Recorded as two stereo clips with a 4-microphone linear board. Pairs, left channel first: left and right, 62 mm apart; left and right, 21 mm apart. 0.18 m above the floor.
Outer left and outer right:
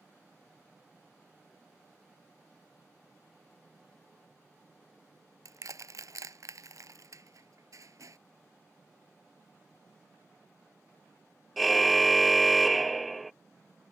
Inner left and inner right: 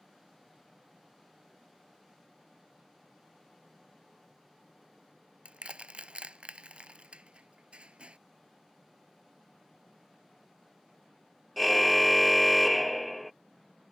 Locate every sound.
5.5 s crushing: 70° right (ahead or behind)
11.6 s a car horn: centre (ahead or behind)